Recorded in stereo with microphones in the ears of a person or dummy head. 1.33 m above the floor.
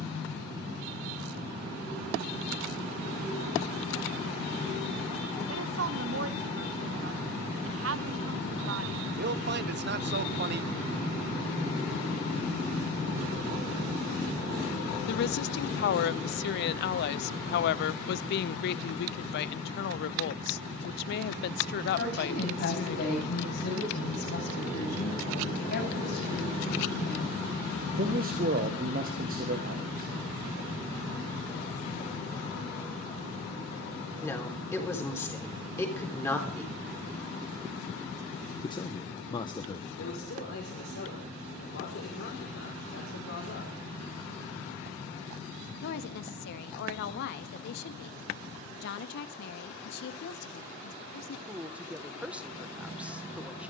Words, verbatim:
You'll find it's not so funny. The resisting power of the Syrian allies, however, was being greatly weakened by internal revolts, which may have been stirred up by insecurity. In this world, we must consider others. No, it was a mistake. It could not be. Tell me, Master Bill. It was still ice in the sun. Watch what you can't do. That's what draws up. Nor is it necessary or at all wise that they should be. John attracts Mary, and she appeals to him as the person. Fool to the other person, perhaps, for what she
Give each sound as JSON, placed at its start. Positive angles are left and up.
{"t": 5.5, "sound": "a woman speaking", "side_deg": -75, "distance_m": 1.1}
{"t": 9.2, "sound": "a man speaking", "side_deg": -55, "distance_m": 0.8}
{"t": 15.1, "sound": "a woman speaking", "side_deg": 65, "distance_m": 0.6}
{"t": 21.9, "sound": "a woman speaking", "side_deg": 60, "distance_m": 9.5}
{"t": 27.9, "sound": "a man speaking", "side_deg": -45, "distance_m": 1.0}
{"t": 34.2, "sound": "a woman speaking", "side_deg": 10, "distance_m": 4.0}
{"t": 38.6, "sound": "a man speaking", "side_deg": 25, "distance_m": 1.0}
{"t": 40.0, "sound": "a man speaking", "side_deg": 85, "distance_m": 5.0}
{"t": 45.8, "sound": "a woman speaking", "side_deg": 65, "distance_m": 1.4}
{"t": 51.5, "sound": "a woman speaking", "side_deg": -5, "distance_m": 0.9}